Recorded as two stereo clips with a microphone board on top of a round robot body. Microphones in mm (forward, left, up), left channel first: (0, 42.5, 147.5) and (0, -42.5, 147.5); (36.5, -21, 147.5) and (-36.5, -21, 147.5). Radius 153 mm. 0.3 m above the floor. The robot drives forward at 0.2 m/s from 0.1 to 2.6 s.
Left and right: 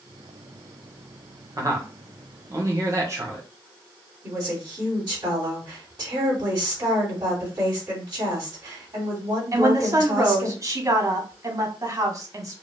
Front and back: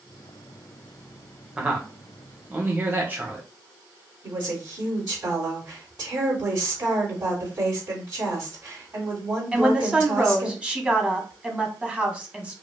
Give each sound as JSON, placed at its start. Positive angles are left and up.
{"t": 1.6, "sound": "a man speaking", "azimuth_deg": -110, "distance_m": 1.1}
{"t": 4.2, "sound": "a woman speaking", "azimuth_deg": -135, "distance_m": 2.5}
{"t": 9.5, "sound": "a woman speaking", "azimuth_deg": -115, "distance_m": 1.2}